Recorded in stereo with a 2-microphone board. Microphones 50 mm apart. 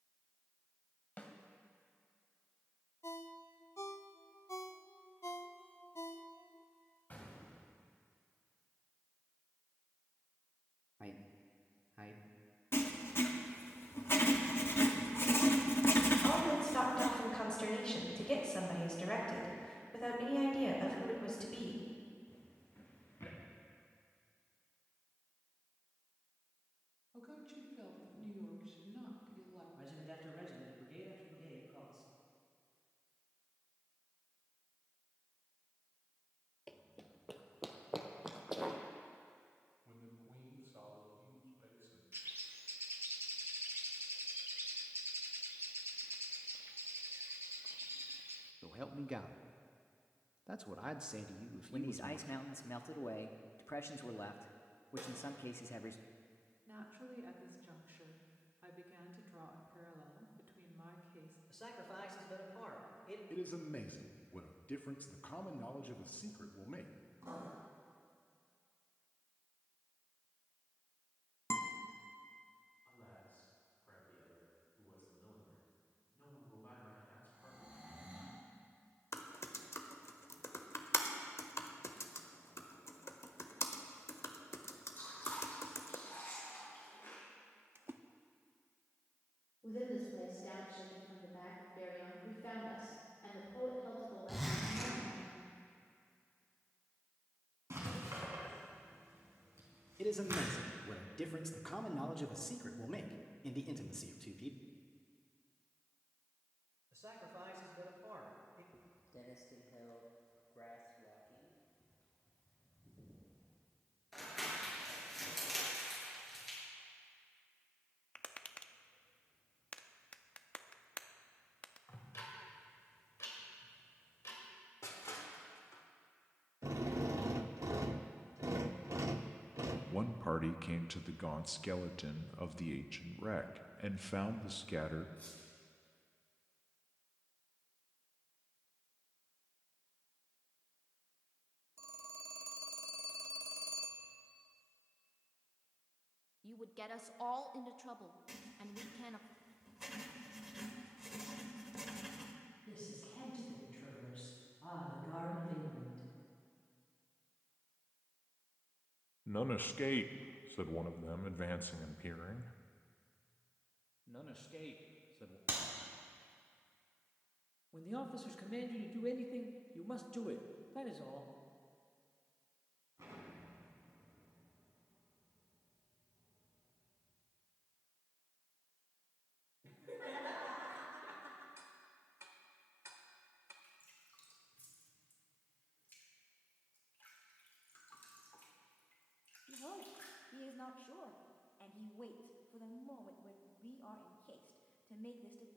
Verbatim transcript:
はいはい。Alden stopped off in consternation to get somebody as directed, without any idea of who it was to be. Okochee felt that New York should not be elected. Regiment after regiment, brigade after brigade crossed. When the Queen saw the huge basin, so help me God. That's what I'd say to you if when you these ice mountains melted away, depressions were left, which in some cases have res- Naturally, at this juncture, I began to draw a parallel between my case. The sacrifice is but a part. It, it is amazing what a difference the common knowledge of a secret will make. Alas, cried the other, who was the milliner, no one will buy my cat's partner. Within this place, establishing from the back of Baryon, we found us, and the poet held the lesson. It is amazing what a difference the common knowledge of a secret will make in the intimacy of two people. The sacrifice is but a part. Denniston Hill, grass walking. One party came to the gaunt skeleton of the ancient wreck and found the scattered You would get us all into trouble, and we can't afford. This is Canterbury Traverse, ah, the Garden of England. None escape, said one of them, advancing and peering. None escape, said one. When the officers command you to do anything, you must do it. That is all. Behold, he is not sure, and he waits for the moment when we are encased to make this decision.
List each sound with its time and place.
1.2 s a snare drum: 35° left (ahead or behind), 1.5 m
3.0 s a ringtone: 65° left (ahead or behind), 0.7 m
7.1 s an explosion: 35° left (ahead or behind), 2.5 m
11.0 s a man speaking: 30° right (ahead or behind), 1.4 m
12.7 s writing: 55° left (ahead or behind), 1.0 m
16.2 s a woman speaking: 20° left (ahead or behind), 3 m
22.3 s a drawer: 65° left (ahead or behind), 4 m
27.1 s a woman speaking: 10° right (ahead or behind), 4 m
29.8 s a man speaking: 15° right (ahead or behind), 4.5 m
36.7 s running footsteps: 10° left (ahead or behind), 0.9 m; by 38.8 s 10° right (ahead or behind), 1.8 m
39.9 s a man speaking: 50° right (ahead or behind), 3 m
42.1 s a bird: 50° right (ahead or behind), 0.8 m
48.6 s a man speaking: 15° right (ahead or behind), 0.7 m
51.7 s a man speaking: 60° left (ahead or behind), 0.8 m
55.0 s a snare drum: 60° right (ahead or behind), 2.5 m
56.7 s a woman speaking: 45° right (ahead or behind), 1.7 m
61.5 s a man speaking: 15° left (ahead or behind), 2.5 m
63.3 s a man speaking: 35° left (ahead or behind), 1.1 m
67.2 s writing: 70° right (ahead or behind), 3 m
71.5 s a guitar: 65° left (ahead or behind), 1.4 m
72.8 s a man speaking: 40° left (ahead or behind), 6.5 m
77.3 s snoring: 30° right (ahead or behind), 3.5 m
79.1 s typing on a keyboard: 65° left (ahead or behind), 0.9 m
85.0 s chewing: 45° left (ahead or behind), 4.5 m
87.8 s a splash: 50° right (ahead or behind), 0.7 m
89.6 s a woman speaking: 70° left (ahead or behind), 2.5 m
94.3 s a zipper: 5° right (ahead or behind), 4.5 m
97.7 s writing: 65° right (ahead or behind), 3 m
100.0 s a man speaking: 10° left (ahead or behind), 1.3 m
106.9 s a man speaking: 75° right (ahead or behind), 2.5 m
108.7 s footsteps: 65° left (ahead or behind), 1.7 m; by 113.6 s 50° left (ahead or behind), 6.5 m
114.1 s crumpling: 5° left (ahead or behind), 6.5 m
118.2 s tapping: 30° left (ahead or behind), 0.6 m
121.9 s ticking: 65° left (ahead or behind), 2.5 m
124.8 s crushing: 75° left (ahead or behind), 1.5 m
126.6 s a drill: 80° right, 0.7 m
129.9 s a man speaking: centre (ahead or behind), 0.5 m
135.2 s a squeak: 35° left (ahead or behind), 3.5 m
141.8 s a phone ringing: 60° right (ahead or behind), 0.8 m
146.4 s a woman speaking: 5° left (ahead or behind), 0.7 m
148.3 s writing: 10° right (ahead or behind), 1.3 m
152.7 s a woman speaking: 25° left (ahead or behind), 5.5 m
159.3 s a man speaking: 40° left (ahead or behind), 0.5 m
164.1 s a man speaking: 15° left (ahead or behind), 0.9 m
165.5 s a clap: 50° right (ahead or behind), 1.6 m
167.7 s a man speaking: 10° left (ahead or behind), 1.2 m
173.0 s an explosion: 85° right, 3 m
179.6 s laughter: 55° right (ahead or behind), 2.5 m
181.6 s ticking: 60° right (ahead or behind), 1.4 m
183.6 s dripping: 45° left (ahead or behind), 2.5 m
189.5 s a woman speaking: 35° left (ahead or behind), 1.3 m